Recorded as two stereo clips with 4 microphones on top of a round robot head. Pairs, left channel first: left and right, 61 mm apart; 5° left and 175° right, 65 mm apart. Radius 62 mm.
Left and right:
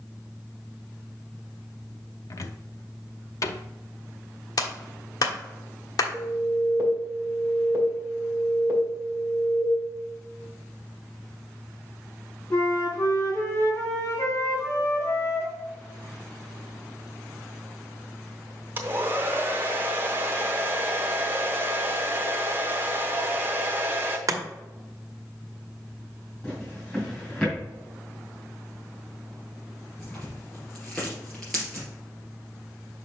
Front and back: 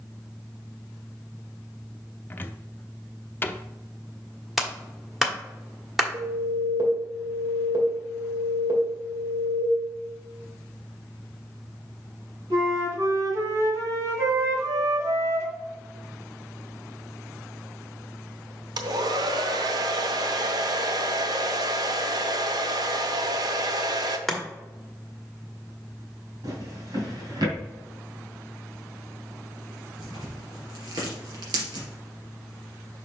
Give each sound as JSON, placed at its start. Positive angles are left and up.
{"t": 2.3, "sound": "a cupboard door", "azimuth_deg": 65, "distance_m": 0.7}
{"t": 4.6, "sound": "a clap", "azimuth_deg": 100, "distance_m": 1.7}
{"t": 6.1, "sound": "an alarm", "azimuth_deg": -160, "distance_m": 2.5}
{"t": 12.5, "sound": "a flute", "azimuth_deg": 150, "distance_m": 3.0}
{"t": 18.8, "sound": "a hair dryer", "azimuth_deg": -150, "distance_m": 0.7}
{"t": 24.3, "sound": "chopping", "azimuth_deg": -85, "distance_m": 1.2}
{"t": 26.4, "sound": "a drawer", "azimuth_deg": 170, "distance_m": 2.5}
{"t": 30.0, "sound": "tearing paper", "azimuth_deg": 175, "distance_m": 3.5}